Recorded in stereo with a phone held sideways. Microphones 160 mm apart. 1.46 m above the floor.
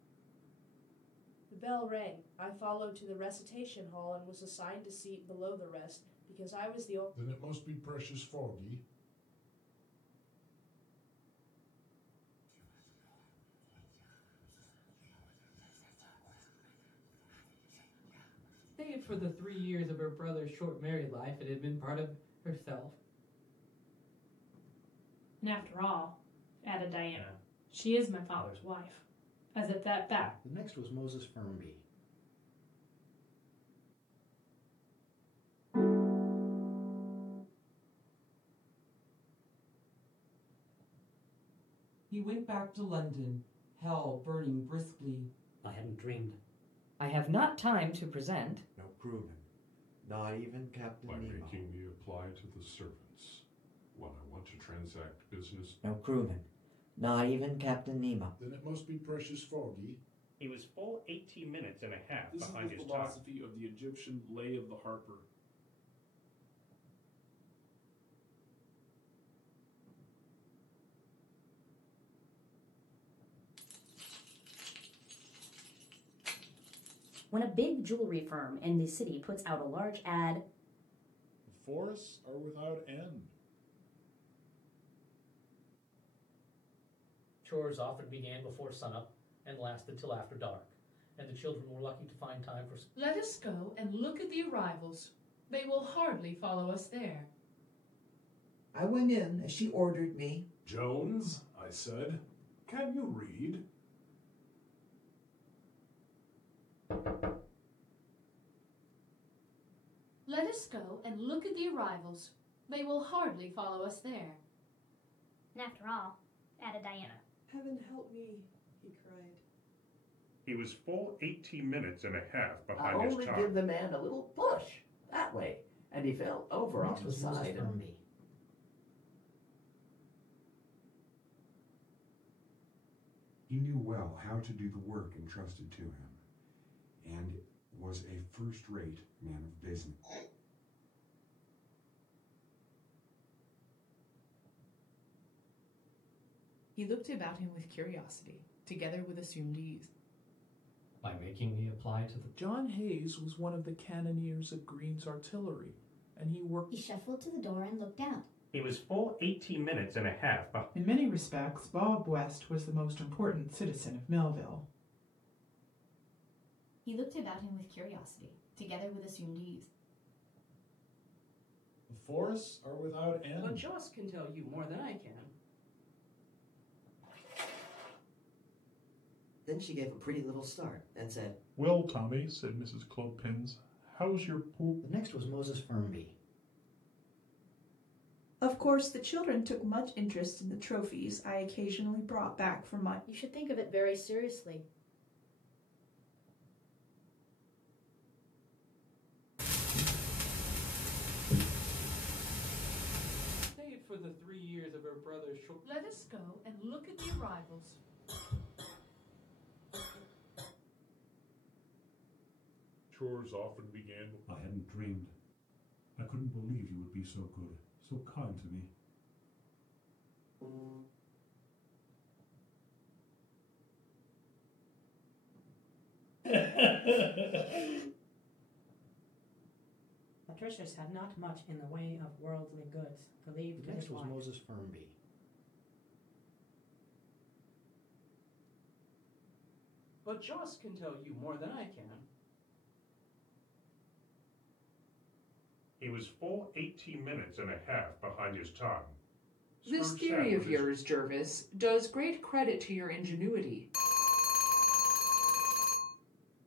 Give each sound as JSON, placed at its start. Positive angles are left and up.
{"t": 1.5, "sound": "a woman speaking", "side_deg": 50, "distance_m": 0.7}
{"t": 7.2, "sound": "a man speaking", "side_deg": 40, "distance_m": 1.5}
{"t": 12.5, "sound": "whispering", "side_deg": 15, "distance_m": 0.6}
{"t": 18.8, "sound": "a man speaking", "side_deg": 0, "distance_m": 1.0}
{"t": 25.4, "sound": "a woman speaking", "side_deg": 40, "distance_m": 1.0}
{"t": 30.4, "sound": "a man speaking", "side_deg": 75, "distance_m": 0.6}
{"t": 35.7, "sound": "a piano", "side_deg": -20, "distance_m": 0.8}
{"t": 42.1, "sound": "a woman speaking", "side_deg": -45, "distance_m": 1.6}
{"t": 45.6, "sound": "a man speaking", "side_deg": 75, "distance_m": 1.0}
{"t": 47.0, "sound": "a man speaking", "side_deg": -40, "distance_m": 0.6}
{"t": 48.8, "sound": "a man speaking", "side_deg": -55, "distance_m": 0.6}
{"t": 51.1, "sound": "a man speaking", "side_deg": 30, "distance_m": 1.5}
{"t": 55.8, "sound": "a man speaking", "side_deg": -35, "distance_m": 0.7}
{"t": 58.4, "sound": "a man speaking", "side_deg": -85, "distance_m": 1.0}
{"t": 60.4, "sound": "a man speaking", "side_deg": -50, "distance_m": 0.8}
{"t": 62.3, "sound": "a man speaking", "side_deg": -45, "distance_m": 1.0}
{"t": 73.6, "sound": "keys jangling", "side_deg": 0, "distance_m": 0.6}
{"t": 77.3, "sound": "a woman speaking", "side_deg": -15, "distance_m": 0.7}
{"t": 81.5, "sound": "a man speaking", "side_deg": -55, "distance_m": 0.5}
{"t": 87.5, "sound": "a man speaking", "side_deg": 15, "distance_m": 1.2}
{"t": 93.0, "sound": "a woman speaking", "side_deg": 75, "distance_m": 1.1}
{"t": 98.7, "sound": "a woman speaking", "side_deg": -70, "distance_m": 1.1}
{"t": 100.7, "sound": "a man speaking", "side_deg": 35, "distance_m": 1.2}
{"t": 106.9, "sound": "knocking", "side_deg": 65, "distance_m": 1.0}
{"t": 110.3, "sound": "a woman speaking", "side_deg": -30, "distance_m": 1.0}
{"t": 115.5, "sound": "a woman speaking", "side_deg": 10, "distance_m": 0.6}
{"t": 117.5, "sound": "a woman speaking", "side_deg": 85, "distance_m": 1.2}
{"t": 120.5, "sound": "a man speaking", "side_deg": -85, "distance_m": 0.6}
{"t": 122.8, "sound": "a man speaking", "side_deg": 70, "distance_m": 0.9}
{"t": 126.8, "sound": "a man speaking", "side_deg": 40, "distance_m": 1.6}
{"t": 133.5, "sound": "a man speaking", "side_deg": -60, "distance_m": 1.3}
{"t": 140.0, "sound": "writing", "side_deg": 20, "distance_m": 1.2}
{"t": 146.8, "sound": "a woman speaking", "side_deg": 65, "distance_m": 0.7}
{"t": 151.0, "sound": "a man speaking", "side_deg": 40, "distance_m": 1.6}
{"t": 152.4, "sound": "a woman speaking", "side_deg": 10, "distance_m": 0.7}
{"t": 156.7, "sound": "a woman speaking", "side_deg": 50, "distance_m": 1.4}
{"t": 158.5, "sound": "a man speaking", "side_deg": 20, "distance_m": 1.3}
{"t": 160.8, "sound": "a woman speaking", "side_deg": -10, "distance_m": 0.7}
{"t": 166.9, "sound": "a woman speaking", "side_deg": 40, "distance_m": 1.7}
{"t": 171.9, "sound": "a man speaking", "side_deg": 45, "distance_m": 1.3}
{"t": 173.4, "sound": "a woman speaking", "side_deg": -70, "distance_m": 1.0}
{"t": 177.0, "sound": "a splash", "side_deg": -50, "distance_m": 1.0}
{"t": 179.5, "sound": "a man speaking", "side_deg": -75, "distance_m": 0.9}
{"t": 181.6, "sound": "a man speaking", "side_deg": -30, "distance_m": 0.7}
{"t": 184.8, "sound": "a man speaking", "side_deg": 60, "distance_m": 1.0}
{"t": 188.4, "sound": "a woman speaking", "side_deg": 65, "distance_m": 0.8}
{"t": 193.1, "sound": "a woman speaking", "side_deg": 65, "distance_m": 0.7}
{"t": 199.4, "sound": "a thud", "side_deg": -10, "distance_m": 1.2}
{"t": 203.6, "sound": "a man speaking", "side_deg": -30, "distance_m": 1.1}
{"t": 205.6, "sound": "a woman speaking", "side_deg": -15, "distance_m": 1.1}
{"t": 207.0, "sound": "a cough", "side_deg": 35, "distance_m": 1.4}
{"t": 212.9, "sound": "a man speaking", "side_deg": -15, "distance_m": 0.5}
{"t": 214.3, "sound": "a man speaking", "side_deg": 65, "distance_m": 1.2}
{"t": 220.4, "sound": "a piano", "side_deg": -15, "distance_m": 0.9}
{"t": 226.2, "sound": "laughter", "side_deg": 50, "distance_m": 0.6}
{"t": 230.3, "sound": "a man speaking", "side_deg": 60, "distance_m": 0.7}
{"t": 233.6, "sound": "a man speaking", "side_deg": -55, "distance_m": 0.6}
{"t": 240.1, "sound": "a woman speaking", "side_deg": 25, "distance_m": 1.2}
{"t": 245.8, "sound": "a man speaking", "side_deg": -35, "distance_m": 1.3}
{"t": 249.7, "sound": "a woman speaking", "side_deg": -70, "distance_m": 1.0}
{"t": 253.7, "sound": "a phone ringing", "side_deg": -5, "distance_m": 0.7}